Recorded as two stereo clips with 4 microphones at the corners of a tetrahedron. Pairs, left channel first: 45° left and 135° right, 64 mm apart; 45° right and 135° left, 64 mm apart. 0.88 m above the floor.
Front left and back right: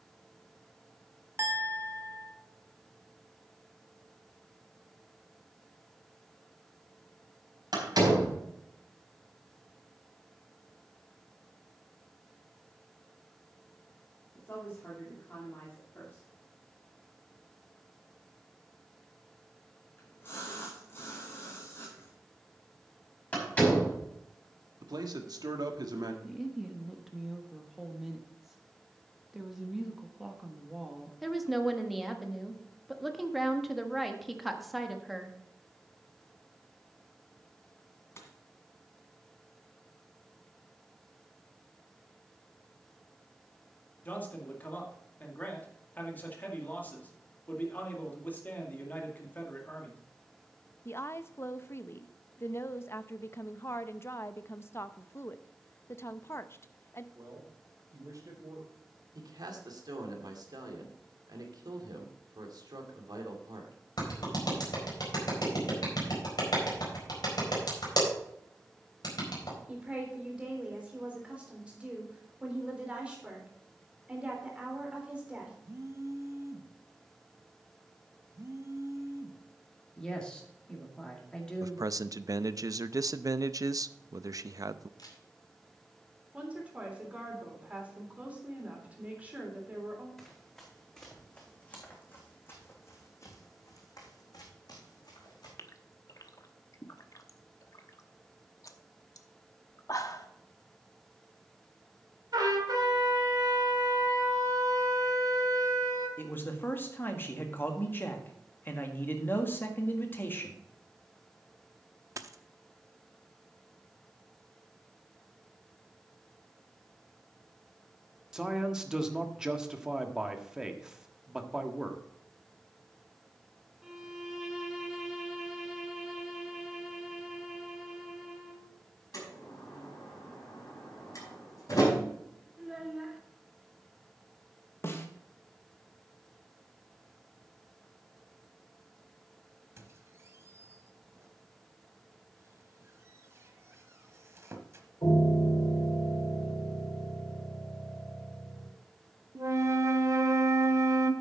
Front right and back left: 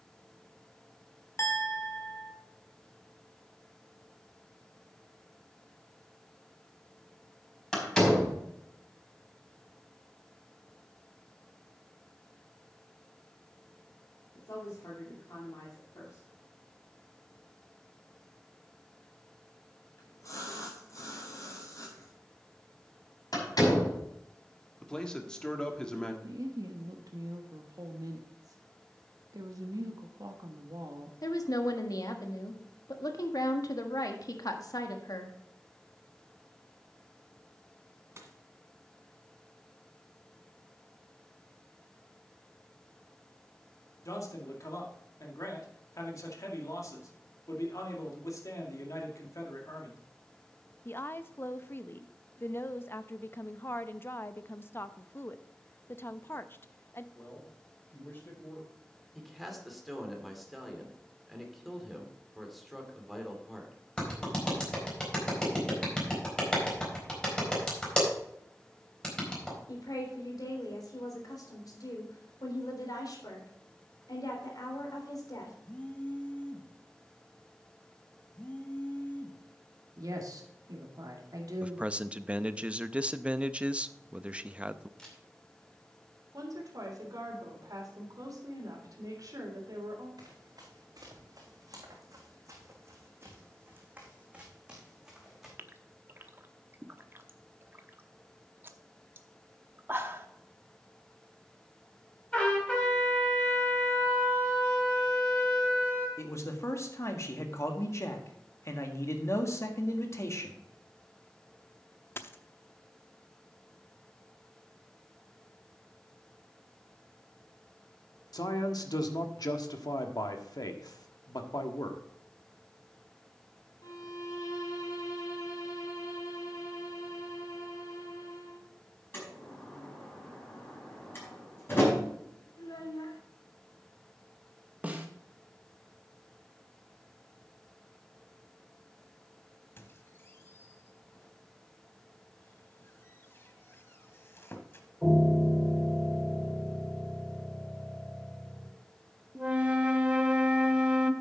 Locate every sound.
1.4 s a clink: 90° right, 2 m
7.7 s a door slam: 125° right, 4 m
14.3 s a woman speaking: 15° right, 2 m
20.0 s a splash: 10° right, 4.5 m
23.3 s a door slam: 25° right, 5.5 m
24.8 s a man speaking: 125° right, 1.4 m
26.2 s a woman speaking: 140° left, 1.0 m
31.2 s a woman speaking: 45° right, 1.4 m
38.2 s a dropped coin: 90° left, 2 m
44.0 s a man speaking: 15° right, 2 m
50.9 s a woman speaking: straight ahead, 0.6 m
57.1 s a man speaking: 100° right, 3.5 m
59.1 s a man speaking: 135° right, 2 m
64.0 s a clap: 30° left, 4 m
69.7 s a woman speaking: 65° right, 3.5 m
75.6 s a phone buzzing: 105° right, 1.3 m
80.0 s a woman speaking: 120° left, 2 m
81.6 s a man speaking: 155° right, 0.5 m
85.0 s a camera shutter: 35° left, 3 m
86.3 s a woman speaking: 155° left, 3.5 m
90.2 s running footsteps: 130° left, 4.5 m; by 95.5 s 45° left, 4 m
95.6 s a gasp: 80° left, 0.9 m
102.3 s a trumpet: 120° right, 3 m
106.2 s a man speaking: 10° right, 1.7 m
112.2 s a dropped coin: 100° right, 0.8 m
118.3 s a man speaking: 55° right, 1.3 m
123.8 s a violin: 50° right, 1.8 m
129.1 s a door slam: 10° left, 5 m
132.6 s a child speaking: 55° right, 1.5 m
134.8 s a snare drum: 75° left, 1.3 m
139.8 s a squeak: 95° right, 1.2 m
145.0 s a piano: 45° left, 3 m
149.3 s a flute: 155° right, 0.8 m